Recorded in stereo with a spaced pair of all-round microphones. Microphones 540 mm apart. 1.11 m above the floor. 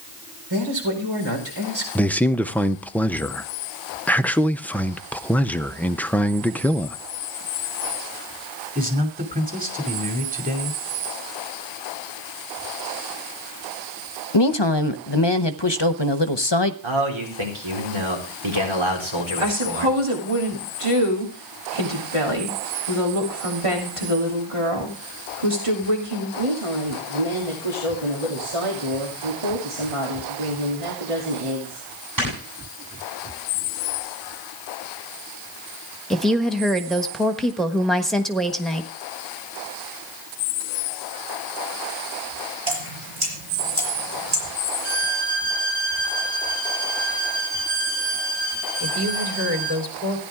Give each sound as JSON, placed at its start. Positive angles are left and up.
{"t": 0.5, "sound": "a man speaking", "side_deg": -55, "distance_m": 5.0}
{"t": 1.9, "sound": "a man speaking", "side_deg": 5, "distance_m": 0.6}
{"t": 8.8, "sound": "a man speaking", "side_deg": -15, "distance_m": 2.5}
{"t": 14.3, "sound": "a woman speaking", "side_deg": 50, "distance_m": 0.8}
{"t": 16.8, "sound": "a man speaking", "side_deg": -60, "distance_m": 4.0}
{"t": 19.4, "sound": "a woman speaking", "side_deg": -75, "distance_m": 3.0}
{"t": 26.4, "sound": "a woman speaking", "side_deg": -70, "distance_m": 2.5}
{"t": 32.2, "sound": "snoring", "side_deg": -35, "distance_m": 8.5}
{"t": 36.1, "sound": "a woman speaking", "side_deg": 0, "distance_m": 1.3}
{"t": 42.7, "sound": "dripping", "side_deg": -70, "distance_m": 5.0}
{"t": 44.8, "sound": "a violin", "side_deg": -30, "distance_m": 3.0}
{"t": 48.8, "sound": "a woman speaking", "side_deg": -30, "distance_m": 4.0}